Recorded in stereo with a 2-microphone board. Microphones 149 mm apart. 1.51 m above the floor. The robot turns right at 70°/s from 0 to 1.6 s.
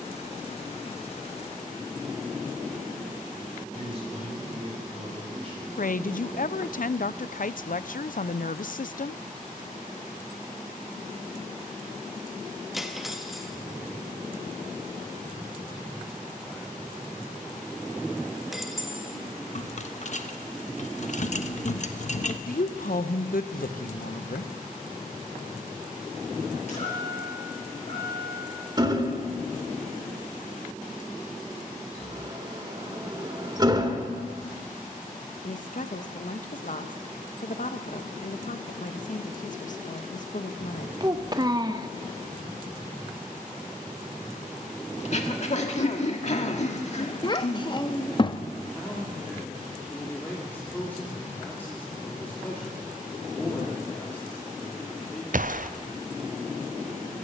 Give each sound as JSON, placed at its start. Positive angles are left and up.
{"t": 3.8, "sound": "a man speaking", "side_deg": -40, "distance_m": 5.0}
{"t": 5.8, "sound": "a woman speaking", "side_deg": 65, "distance_m": 0.5}
{"t": 12.7, "sound": "cutlery clinking", "side_deg": 0, "distance_m": 1.3}
{"t": 19.6, "sound": "a rattle", "side_deg": 50, "distance_m": 1.0}
{"t": 22.5, "sound": "a woman speaking", "side_deg": 75, "distance_m": 1.3}
{"t": 26.7, "sound": "a chime", "side_deg": 50, "distance_m": 10.0}
{"t": 28.8, "sound": "hammering", "side_deg": -30, "distance_m": 1.5}
{"t": 35.4, "sound": "a woman speaking", "side_deg": 60, "distance_m": 1.5}
{"t": 41.0, "sound": "a child speaking", "side_deg": -25, "distance_m": 0.7}
{"t": 45.0, "sound": "throat clearing", "side_deg": 50, "distance_m": 1.8}
{"t": 47.2, "sound": "a child speaking", "side_deg": 30, "distance_m": 1.0}
{"t": 48.8, "sound": "a man speaking", "side_deg": 10, "distance_m": 3.0}
{"t": 55.3, "sound": "a gunshot", "side_deg": -65, "distance_m": 0.7}